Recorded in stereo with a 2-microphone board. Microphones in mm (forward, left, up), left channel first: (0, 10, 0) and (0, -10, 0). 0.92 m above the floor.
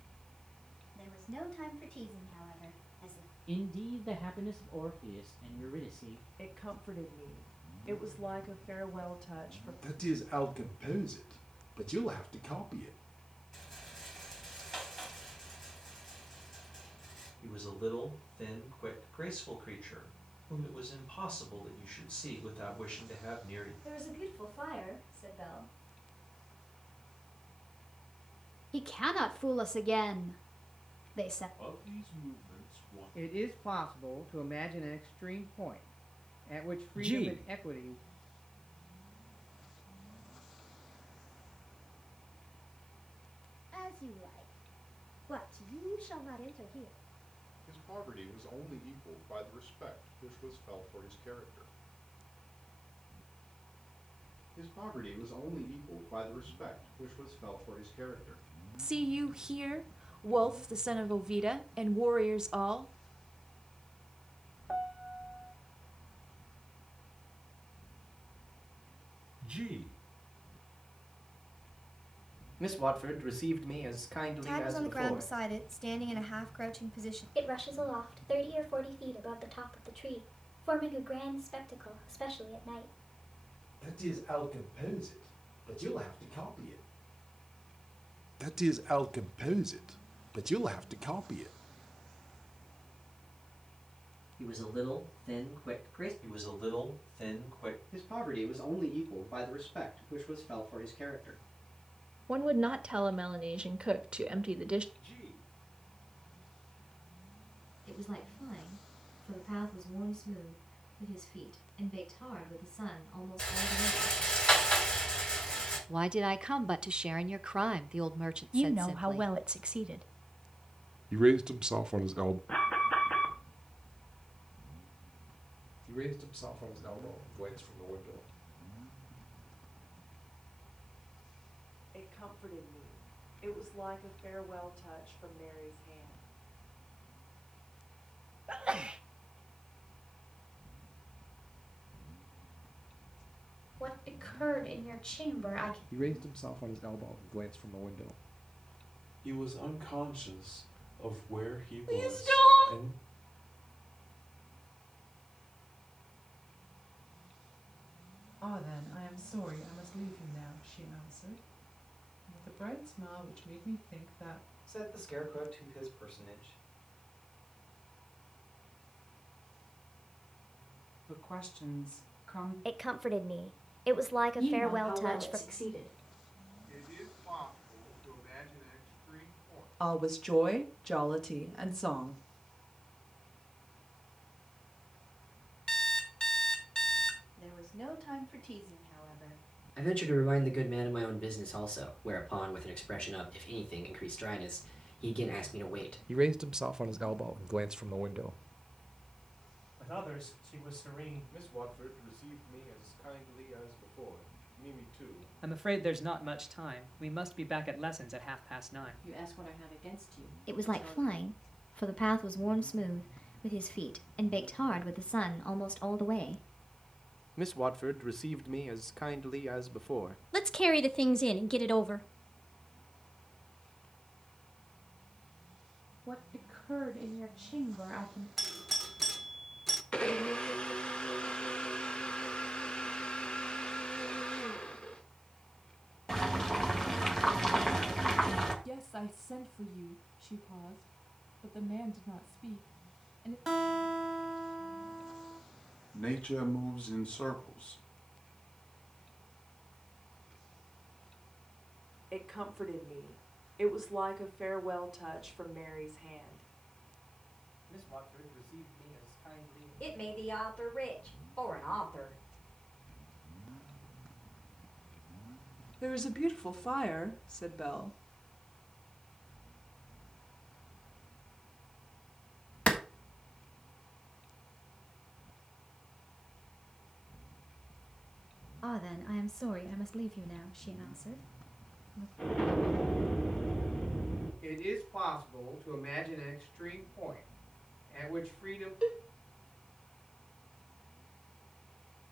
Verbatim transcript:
There was no time for teasing, however, as the... Indeed, the happiness of Orpheus and Eurydice... It comforted me. It was like a farewell touch for... That is, I'll compose it, but you'll have to copy it. He was a little, thin, quick, graceful creature, whom it was impossible that you should see without wishing to have near you. There was a beautiful fire, said Belle. He cannot fool us again, they said. Of these movements, one... It is possible to imagine an extreme point at which freedom G. and equity... As you like, but you shall not enter here. His poverty was only equaled by the respect which was felt for his character. His poverty was only equaled by the respect which was felt for his character. See you here, Wolf, the son of Ovida, and warriors all? G. Miss Watford received me as kindly Tad as was on the before. ground beside it, standing in a half-crouching position. It rushes aloft, thirty or forty feet above the top of the tree, forming a grand spectacle, especially at night. That is, I'll compose it, but you'll have to copy it. That is, I'll compose it, but you'll have to copy it. He was a little, thin, quick, grace. He was a little, thin, quick. His poverty was only equaled by the respect which was felt for his character. One would not tell a Melanesian cook to empty the dish. G. It was like flying, for the path was worn smooth with his feet and baked hard with the sun almost all the way. Why did I come but to share in your crime? The old merchant you said You know simply. How well it succeeded. He raised himself on his elbow. He raised himself on his elbow and glanced from the window. It comforted me. It was like a farewell touch from Mary's hand. What occurred in your chamber? I... He raised himself on his elbow and glanced from the window. He was unconscious of where he Please was. Don't. And Ah, then, I am sorry, I must leave you now, she answered, with a bright smile which made me think that... Said the Scarecrow to his personage. The questions come... It comforted me. It was like a you farewell touch well for... succeeded. It is possible to imagine an extreme point. All was joy, jollity, and song. No time for teasing, however. I ventured to remind the good man of my own business also, whereupon, with an expression of, if anything, increased dryness, he again asked me to wait. He raised himself on his elbow and glanced from the window. With others, she was serene. Miss Watford received me as kindly as before. Mimi, too. I'm afraid there's not much time. We must be back at lessons at half past nine. You asked what I had against you. It was like flying, for the path was worn smooth with his feet and baked hard with the sun almost all the way. Miss Watford received me as kindly as before. Let's carry the things in and get it over. What occurred in your chamber, I can... Yes, I sent for you, she paused, but the man did not speak, and it... Nature moves in circles. It comforted me. It was like a farewell touch from Mary's hand. Miss Watford received me as kindly... It made the author rich, or an author. There is a beautiful fire, said Belle. Ah, then, I am sorry, I must leave you now, she answered. It is possible to imagine an extreme point at which freedom...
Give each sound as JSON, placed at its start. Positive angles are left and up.
{"t": 0.9, "sound": "a woman speaking", "side_deg": 35, "distance_m": 5.0}
{"t": 3.5, "sound": "a man speaking", "side_deg": 25, "distance_m": 1.2}
{"t": 6.4, "sound": "a woman speaking", "side_deg": 30, "distance_m": 1.2}
{"t": 9.8, "sound": "a man speaking", "side_deg": 40, "distance_m": 1.8}
{"t": 13.5, "sound": "a rattle", "side_deg": 20, "distance_m": 4.5}
{"t": 17.4, "sound": "a man speaking", "side_deg": 70, "distance_m": 3.5}
{"t": 23.8, "sound": "a woman speaking", "side_deg": 30, "distance_m": 5.5}
{"t": 28.7, "sound": "a woman speaking", "side_deg": 25, "distance_m": 1.2}
{"t": 31.6, "sound": "a man speaking", "side_deg": 65, "distance_m": 4.0}
{"t": 33.1, "sound": "a man speaking", "side_deg": 40, "distance_m": 0.8}
{"t": 37.0, "sound": "a man speaking", "side_deg": -55, "distance_m": 0.6}
{"t": 43.7, "sound": "a woman speaking", "side_deg": 55, "distance_m": 1.7}
{"t": 47.7, "sound": "a man speaking", "side_deg": 35, "distance_m": 2.5}
{"t": 54.6, "sound": "a man speaking", "side_deg": 35, "distance_m": 4.0}
{"t": 58.8, "sound": "a woman speaking", "side_deg": -35, "distance_m": 0.9}
{"t": 64.7, "sound": "a piano", "side_deg": -10, "distance_m": 0.6}
{"t": 69.4, "sound": "a man speaking", "side_deg": -50, "distance_m": 2.0}
{"t": 72.6, "sound": "a man speaking", "side_deg": 15, "distance_m": 2.5}
{"t": 74.4, "sound": "a woman speaking", "side_deg": 20, "distance_m": 1.1}
{"t": 77.3, "sound": "a woman speaking", "side_deg": 20, "distance_m": 3.5}
{"t": 83.8, "sound": "a man speaking", "side_deg": 85, "distance_m": 3.0}
{"t": 88.4, "sound": "a man speaking", "side_deg": -25, "distance_m": 0.7}
{"t": 94.4, "sound": "a man speaking", "side_deg": 65, "distance_m": 5.5}
{"t": 96.2, "sound": "a man speaking", "side_deg": 80, "distance_m": 6.5}
{"t": 97.9, "sound": "a man speaking", "side_deg": 60, "distance_m": 5.0}
{"t": 102.3, "sound": "a woman speaking", "side_deg": -50, "distance_m": 1.0}
{"t": 105.0, "sound": "a man speaking", "side_deg": 80, "distance_m": 6.0}
{"t": 107.9, "sound": "a woman speaking", "side_deg": 45, "distance_m": 4.0}
{"t": 113.4, "sound": "a rattle", "side_deg": 65, "distance_m": 5.0}
{"t": 115.9, "sound": "a woman speaking", "side_deg": -50, "distance_m": 0.5}
{"t": 118.5, "sound": "a woman speaking", "side_deg": -55, "distance_m": 0.7}
{"t": 121.1, "sound": "a man speaking", "side_deg": -40, "distance_m": 0.8}
{"t": 122.5, "sound": "an alarm", "side_deg": 70, "distance_m": 1.6}
{"t": 125.9, "sound": "a man speaking", "side_deg": 50, "distance_m": 4.5}
{"t": 131.9, "sound": "a woman speaking", "side_deg": 85, "distance_m": 5.5}
{"t": 138.5, "sound": "a sneeze", "side_deg": -55, "distance_m": 0.8}
{"t": 143.8, "sound": "a woman speaking", "side_deg": 50, "distance_m": 3.0}
{"t": 145.9, "sound": "a man speaking", "side_deg": 40, "distance_m": 0.5}
{"t": 149.2, "sound": "a man speaking", "side_deg": 55, "distance_m": 5.5}
{"t": 151.9, "sound": "crying", "side_deg": 40, "distance_m": 0.9}
{"t": 158.4, "sound": "a woman speaking", "side_deg": 60, "distance_m": 4.0}
{"t": 164.7, "sound": "a man speaking", "side_deg": 70, "distance_m": 5.0}
{"t": 171.1, "sound": "a woman speaking", "side_deg": 50, "distance_m": 2.5}
{"t": 172.7, "sound": "a woman speaking", "side_deg": -10, "distance_m": 0.8}
{"t": 174.4, "sound": "a woman speaking", "side_deg": 55, "distance_m": 2.5}
{"t": 176.7, "sound": "a man speaking", "side_deg": 70, "distance_m": 6.0}
{"t": 179.8, "sound": "a woman speaking", "side_deg": 15, "distance_m": 1.5}
{"t": 185.7, "sound": "an alarm clock", "side_deg": 50, "distance_m": 2.0}
{"t": 187.4, "sound": "a woman speaking", "side_deg": 45, "distance_m": 4.5}
{"t": 189.8, "sound": "a man speaking", "side_deg": 70, "distance_m": 3.0}
{"t": 196.1, "sound": "a man speaking", "side_deg": -35, "distance_m": 0.6}
{"t": 199.8, "sound": "a man speaking", "side_deg": 40, "distance_m": 6.0}
{"t": 201.3, "sound": "a man speaking", "side_deg": 70, "distance_m": 4.5}
{"t": 205.4, "sound": "a man speaking", "side_deg": -20, "distance_m": 1.0}
{"t": 209.0, "sound": "a woman speaking", "side_deg": 40, "distance_m": 5.0}
{"t": 210.5, "sound": "a woman speaking", "side_deg": 65, "distance_m": 1.1}
{"t": 217.4, "sound": "a man speaking", "side_deg": 20, "distance_m": 0.6}
{"t": 220.3, "sound": "a woman speaking", "side_deg": 30, "distance_m": 0.6}
{"t": 226.1, "sound": "a woman speaking", "side_deg": 20, "distance_m": 1.4}
{"t": 228.4, "sound": "a doorbell", "side_deg": 0, "distance_m": 0.7}
{"t": 229.9, "sound": "a blender", "side_deg": 55, "distance_m": 0.7}
{"t": 236.1, "sound": "boiling", "side_deg": 25, "distance_m": 1.5}
{"t": 238.7, "sound": "a woman speaking", "side_deg": 20, "distance_m": 1.2}
{"t": 243.5, "sound": "a guitar", "side_deg": -5, "distance_m": 2.0}
{"t": 245.9, "sound": "a man speaking", "side_deg": 65, "distance_m": 2.0}
{"t": 252.1, "sound": "a woman speaking", "side_deg": -5, "distance_m": 2.5}
{"t": 257.7, "sound": "a man speaking", "side_deg": 85, "distance_m": 7.0}
{"t": 259.8, "sound": "a woman speaking", "side_deg": 80, "distance_m": 3.0}
{"t": 265.8, "sound": "a woman speaking", "side_deg": 40, "distance_m": 1.1}
{"t": 272.7, "sound": "a clap", "side_deg": 80, "distance_m": 1.7}
{"t": 278.6, "sound": "a woman speaking", "side_deg": 15, "distance_m": 1.0}
{"t": 282.2, "sound": "an explosion", "side_deg": 75, "distance_m": 4.0}
{"t": 284.4, "sound": "a man speaking", "side_deg": 80, "distance_m": 6.5}
{"t": 288.8, "sound": "a cowbell", "side_deg": -50, "distance_m": 0.9}